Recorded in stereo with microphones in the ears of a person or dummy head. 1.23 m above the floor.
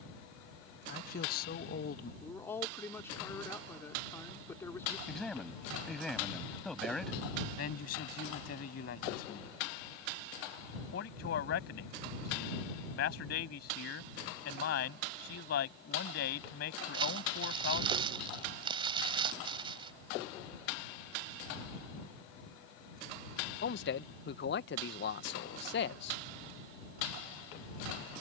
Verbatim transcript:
I feel so old. We were all pretty much tired out by that time, but there was... Examine. Examine them. No, bear it. And you should do whatever you like with me. According to our reckoning, Master Davies here and mine, she's like one day to make her own forest house. Olmsted, who collected these lost souls, says,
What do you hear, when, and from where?
0.9 s a woman speaking: 50° left (ahead or behind)
2.2 s a man speaking: 15° left (ahead or behind)
5.1 s a man speaking: 5° left (ahead or behind)
7.6 s a man speaking: 60° left (ahead or behind)
10.9 s a man speaking: 65° left (ahead or behind)
16.9 s crumpling: 30° right (ahead or behind)
23.6 s a man speaking: 55° left (ahead or behind)